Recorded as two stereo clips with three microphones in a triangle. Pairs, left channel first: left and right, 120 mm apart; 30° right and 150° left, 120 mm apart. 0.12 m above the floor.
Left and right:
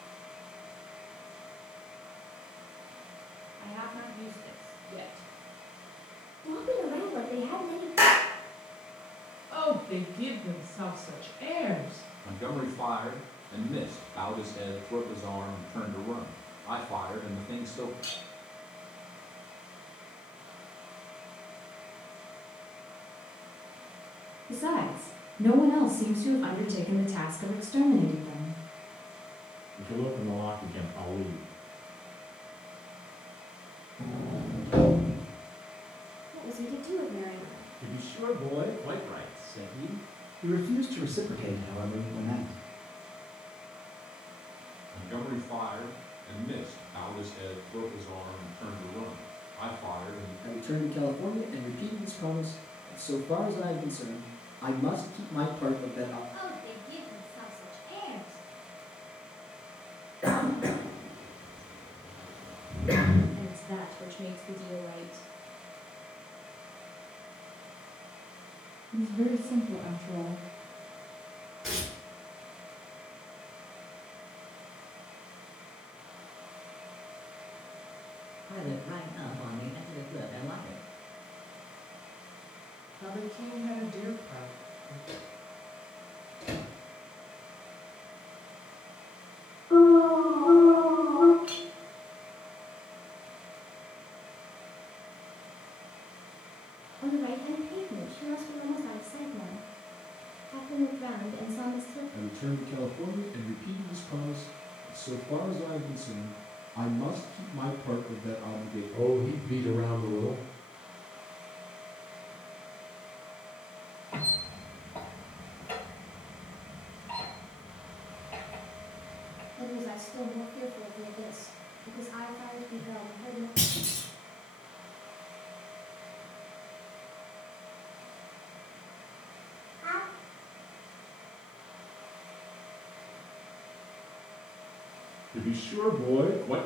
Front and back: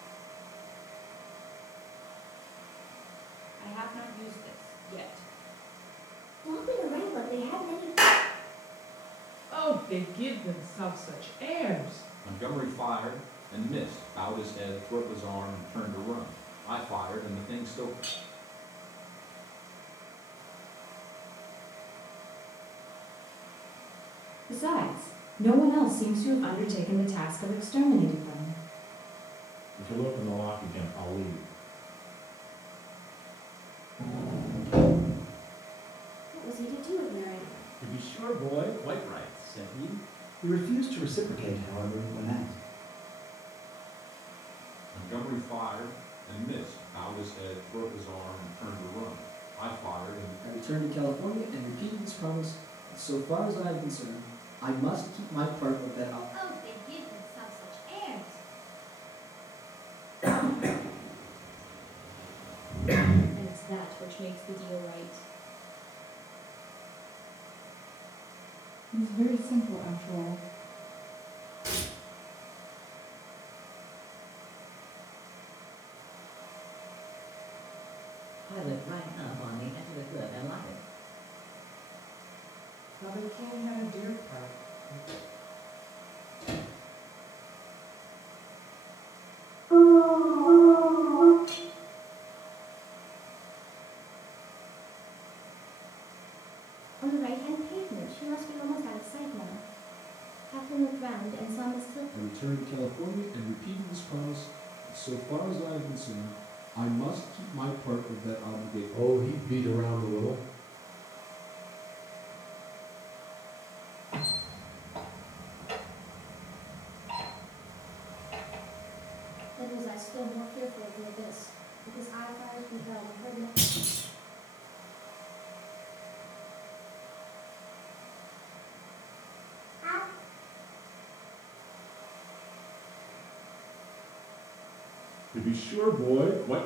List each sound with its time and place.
3.6 s a woman speaking: 45° right, 1.4 m
6.4 s a woman speaking: 40° right, 1.9 m
8.0 s a clap: 130° right, 1.0 m
9.5 s a woman speaking: 35° left, 1.2 m
12.2 s a man speaking: 135° left, 1.5 m
18.0 s a clink: 100° left, 1.0 m
24.5 s a woman speaking: 30° right, 1.5 m
29.8 s a man speaking: 20° right, 1.3 m
34.0 s a sliding door: 20° left, 1.4 m
36.3 s a woman speaking: 40° right, 1.2 m
37.8 s a man speaking: 75° right, 1.1 m
40.4 s a man speaking: 40° right, 1.3 m
44.9 s a man speaking: 10° left, 1.9 m
50.4 s a man speaking: 145° left, 1.2 m
56.3 s a woman speaking: 75° left, 1.5 m
60.2 s a cough: 25° left, 1.8 m
63.4 s a woman speaking: 25° right, 1.7 m
68.9 s a woman speaking: 35° right, 1.8 m
71.6 s tearing paper: straight behind, 1.7 m
78.5 s a man speaking: 160° left, 1.5 m
83.0 s a woman speaking: 175° right, 1.2 m
85.1 s a microwave: straight ahead, 1.5 m
89.7 s an alarm: 25° left, 1.2 m
91.4 s a clink: 20° right, 0.7 m
97.0 s a woman speaking: 105° left, 1.2 m
102.1 s a man speaking: 165° left, 1.7 m
108.9 s a man speaking: straight behind, 1.7 m
114.1 s a squeak: 165° left, 0.7 m
119.6 s a woman speaking: 160° left, 1.5 m
123.6 s a clunk: 175° left, 1.4 m
129.8 s a child speaking: 110° left, 1.2 m
135.3 s a man speaking: 155° right, 1.8 m